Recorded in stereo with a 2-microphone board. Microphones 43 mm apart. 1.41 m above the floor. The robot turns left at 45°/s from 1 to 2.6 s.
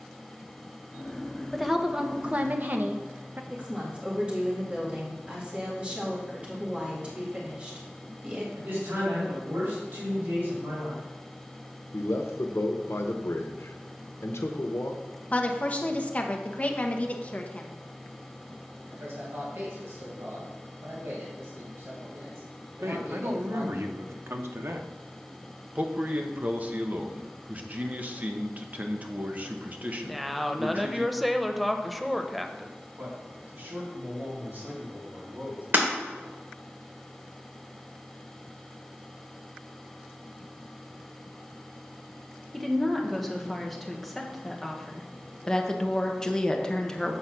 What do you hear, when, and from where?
1.5 s a woman speaking: 5° left, 0.9 m; by 3.4 s 45° right, 0.9 m
3.5 s a woman speaking: 25° right (ahead or behind), 2 m
8.6 s a man speaking: 80° right, 2.5 m
11.9 s a man speaking: 80° left, 1.0 m
15.3 s a woman speaking: 35° left (ahead or behind), 1.0 m
18.9 s a man speaking: 70° right (ahead or behind), 2 m
22.8 s a man speaking: 75° right (ahead or behind), 0.9 m
25.8 s a man speaking: 40° right (ahead or behind), 1.0 m
30.1 s a woman speaking: centre (ahead or behind), 0.7 m
33.0 s a man speaking: 55° right (ahead or behind), 3.5 m
35.7 s breaking glass: 50° right (ahead or behind), 3 m
42.5 s a woman speaking: centre (ahead or behind), 1.2 m
45.5 s a woman speaking: 15° left (ahead or behind), 1.1 m